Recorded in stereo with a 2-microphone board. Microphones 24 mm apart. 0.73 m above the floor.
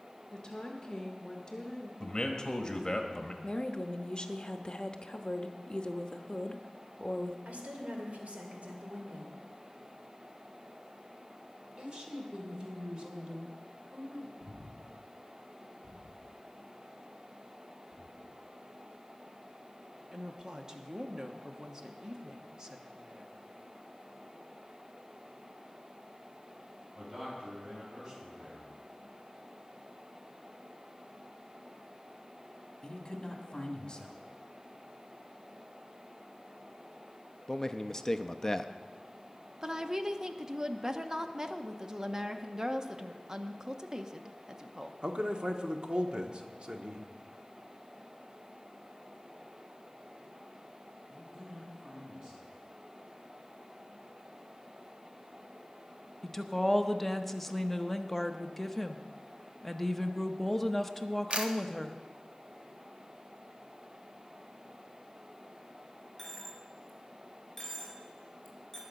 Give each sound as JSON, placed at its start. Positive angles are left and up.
{"t": 0.3, "sound": "a woman speaking", "side_deg": 30, "distance_m": 1.0}
{"t": 2.0, "sound": "a man speaking", "side_deg": 35, "distance_m": 1.3}
{"t": 3.4, "sound": "a woman speaking", "side_deg": 40, "distance_m": 0.9}
{"t": 7.5, "sound": "a woman speaking", "side_deg": -70, "distance_m": 2.5}
{"t": 11.8, "sound": "a woman speaking", "side_deg": -40, "distance_m": 2.5}
{"t": 14.4, "sound": "breathing", "side_deg": -5, "distance_m": 4.5}
{"t": 20.1, "sound": "a woman speaking", "side_deg": -30, "distance_m": 1.2}
{"t": 26.9, "sound": "a man speaking", "side_deg": -30, "distance_m": 6.0}
{"t": 32.8, "sound": "a man speaking", "side_deg": 30, "distance_m": 1.9}
{"t": 37.5, "sound": "a man speaking", "side_deg": 25, "distance_m": 0.6}
{"t": 39.6, "sound": "a woman speaking", "side_deg": -25, "distance_m": 0.8}
{"t": 45.0, "sound": "a man speaking", "side_deg": -40, "distance_m": 1.2}
{"t": 51.1, "sound": "a man speaking", "side_deg": -35, "distance_m": 7.0}
{"t": 56.2, "sound": "a woman speaking", "side_deg": 10, "distance_m": 0.8}
{"t": 61.3, "sound": "a camera shutter", "side_deg": -45, "distance_m": 1.2}
{"t": 66.2, "sound": "a dropped coin", "side_deg": 5, "distance_m": 3.0}